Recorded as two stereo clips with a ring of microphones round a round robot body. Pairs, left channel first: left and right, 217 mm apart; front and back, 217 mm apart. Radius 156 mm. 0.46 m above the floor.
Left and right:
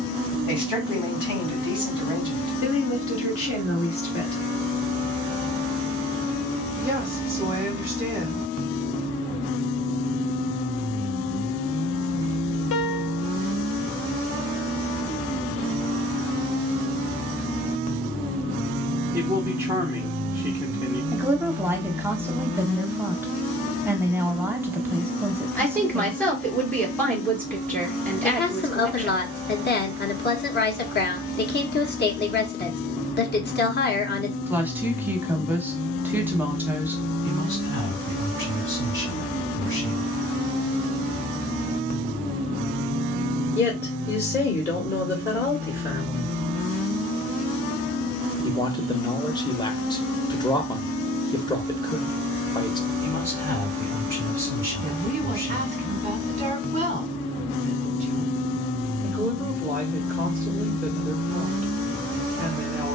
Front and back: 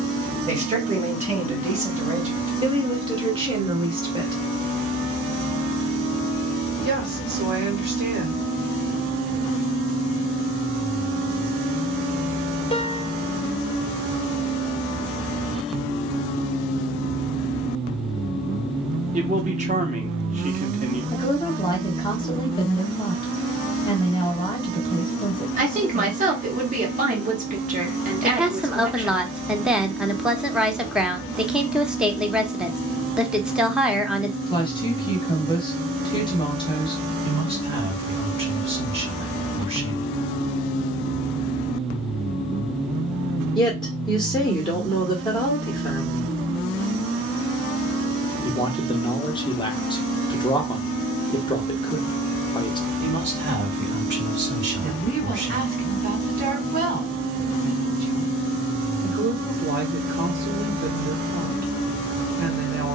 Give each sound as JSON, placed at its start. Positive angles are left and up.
{"t": 0.5, "sound": "a man speaking", "azimuth_deg": 125, "distance_m": 2.5}
{"t": 2.6, "sound": "a woman speaking", "azimuth_deg": 115, "distance_m": 2.0}
{"t": 6.8, "sound": "a woman speaking", "azimuth_deg": -170, "distance_m": 1.3}
{"t": 12.7, "sound": "a piano", "azimuth_deg": 70, "distance_m": 0.6}
{"t": 19.1, "sound": "a man speaking", "azimuth_deg": -160, "distance_m": 0.8}
{"t": 21.1, "sound": "a woman speaking", "azimuth_deg": -25, "distance_m": 0.9}
{"t": 25.6, "sound": "a woman speaking", "azimuth_deg": 165, "distance_m": 1.3}
{"t": 28.2, "sound": "a woman speaking", "azimuth_deg": 95, "distance_m": 0.9}
{"t": 34.5, "sound": "a woman speaking", "azimuth_deg": -20, "distance_m": 1.0}
{"t": 37.2, "sound": "a man speaking", "azimuth_deg": 120, "distance_m": 2.0}
{"t": 43.5, "sound": "a woman speaking", "azimuth_deg": 85, "distance_m": 1.4}
{"t": 48.4, "sound": "a man speaking", "azimuth_deg": 45, "distance_m": 0.9}
{"t": 53.0, "sound": "a man speaking", "azimuth_deg": 170, "distance_m": 1.8}
{"t": 54.8, "sound": "a woman speaking", "azimuth_deg": -145, "distance_m": 1.2}
{"t": 59.0, "sound": "a woman speaking", "azimuth_deg": 170, "distance_m": 1.4}